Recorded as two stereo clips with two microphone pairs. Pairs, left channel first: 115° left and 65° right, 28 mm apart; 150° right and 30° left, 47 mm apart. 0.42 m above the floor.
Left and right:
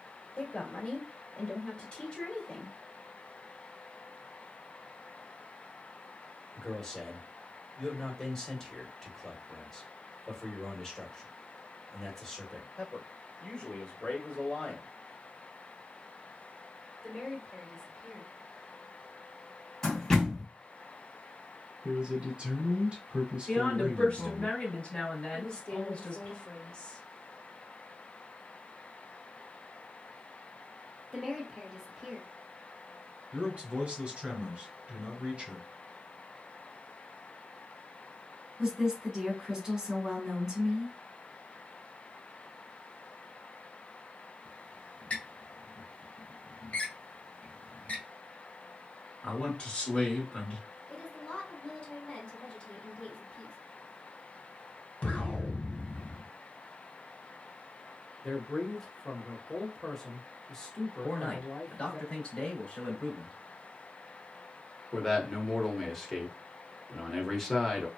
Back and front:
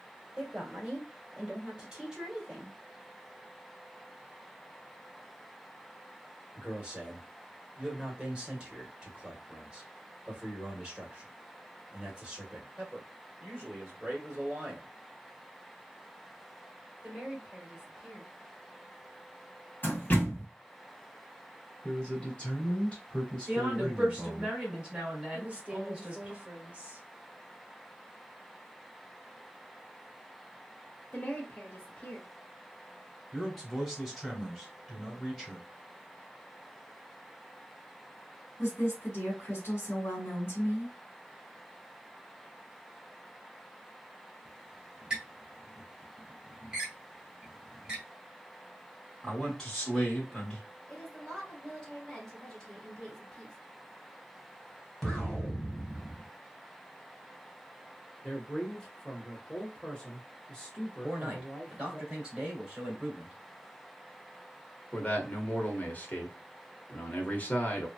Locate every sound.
0.4 s a woman speaking: 95° left, 1.5 m
6.5 s a man speaking: 70° left, 1.2 m
12.8 s a man speaking: 95° left, 1.3 m
17.0 s a woman speaking: 65° left, 1.2 m
19.8 s a door slam: straight behind, 1.3 m
21.8 s a man speaking: 90° right, 1.7 m
23.5 s a woman speaking: 95° left, 1.5 m
25.3 s a woman speaking: 80° left, 1.2 m
31.1 s a woman speaking: 155° right, 0.8 m
33.3 s a man speaking: 65° right, 1.6 m
38.6 s a woman speaking: 130° right, 1.8 m
44.5 s a squeak: 100° left, 1.4 m
49.2 s a man speaking: 135° left, 1.1 m
50.9 s a woman speaking: 130° left, 1.9 m
55.0 s an explosion: 130° left, 1.7 m
58.2 s a man speaking: 160° left, 0.8 m
61.0 s a man speaking: 95° left, 1.4 m
64.9 s a man speaking: 175° right, 0.9 m